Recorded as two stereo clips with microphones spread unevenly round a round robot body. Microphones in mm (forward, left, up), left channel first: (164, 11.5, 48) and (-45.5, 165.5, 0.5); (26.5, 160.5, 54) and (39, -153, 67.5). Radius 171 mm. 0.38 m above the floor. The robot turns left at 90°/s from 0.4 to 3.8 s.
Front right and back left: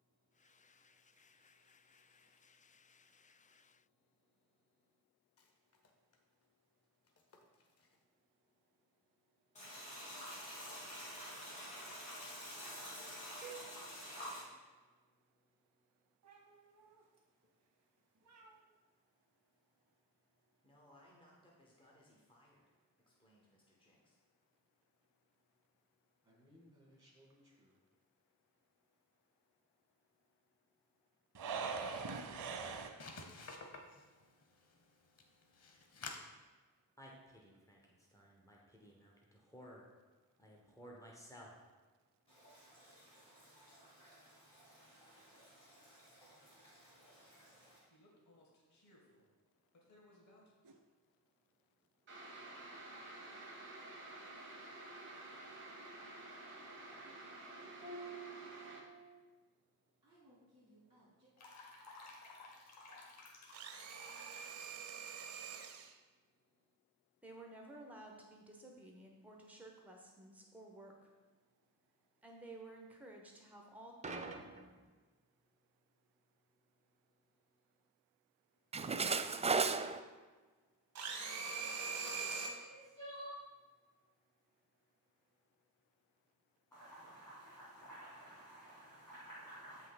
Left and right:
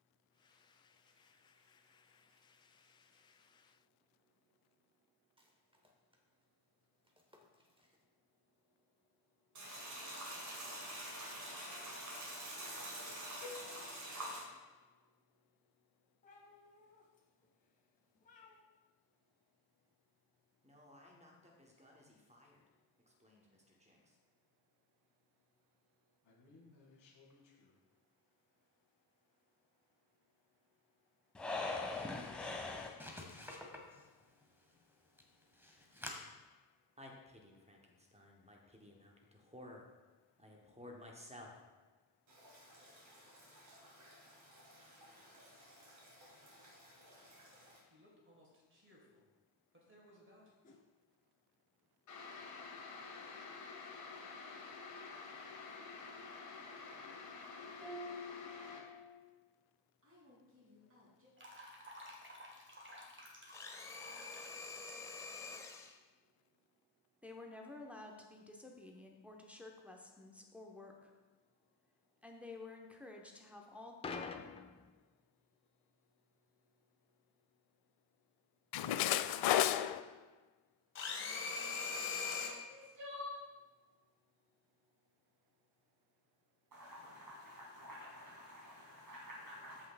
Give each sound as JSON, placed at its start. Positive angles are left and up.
{"t": 5.4, "sound": "a rattle", "azimuth_deg": -15, "distance_m": 1.2}
{"t": 9.6, "sound": "boiling", "azimuth_deg": -110, "distance_m": 2.5}
{"t": 13.4, "sound": "a cowbell", "azimuth_deg": 85, "distance_m": 4.0}
{"t": 16.2, "sound": "a cat meowing", "azimuth_deg": 160, "distance_m": 1.5}
{"t": 20.6, "sound": "a man speaking", "azimuth_deg": -100, "distance_m": 1.4}
{"t": 26.2, "sound": "a man speaking", "azimuth_deg": 70, "distance_m": 3.5}
{"t": 31.4, "sound": "breathing", "azimuth_deg": 180, "distance_m": 0.6}
{"t": 33.0, "sound": "writing", "azimuth_deg": -5, "distance_m": 1.2}
{"t": 37.0, "sound": "a man speaking", "azimuth_deg": -125, "distance_m": 1.2}
{"t": 42.3, "sound": "dripping", "azimuth_deg": -115, "distance_m": 2.5}
{"t": 47.9, "sound": "a man speaking", "azimuth_deg": -40, "distance_m": 2.5}
{"t": 50.6, "sound": "a whoosh", "azimuth_deg": 160, "distance_m": 1.1}
{"t": 52.1, "sound": "boiling", "azimuth_deg": 115, "distance_m": 2.0}
{"t": 57.8, "sound": "a piano", "azimuth_deg": -155, "distance_m": 2.5}
{"t": 60.0, "sound": "a woman speaking", "azimuth_deg": -140, "distance_m": 3.5}
{"t": 61.4, "sound": "dripping", "azimuth_deg": -40, "distance_m": 1.8}
{"t": 63.5, "sound": "a blender", "azimuth_deg": 175, "distance_m": 0.5}
{"t": 67.2, "sound": "a woman speaking", "azimuth_deg": -175, "distance_m": 1.0}
{"t": 74.0, "sound": "dishes clattering", "azimuth_deg": 150, "distance_m": 0.7}
{"t": 78.7, "sound": "a splash", "azimuth_deg": 75, "distance_m": 0.5}
{"t": 81.0, "sound": "a blender", "azimuth_deg": 140, "distance_m": 1.6}
{"t": 82.6, "sound": "crying", "azimuth_deg": -120, "distance_m": 4.0}
{"t": 86.7, "sound": "boiling", "azimuth_deg": -120, "distance_m": 3.5}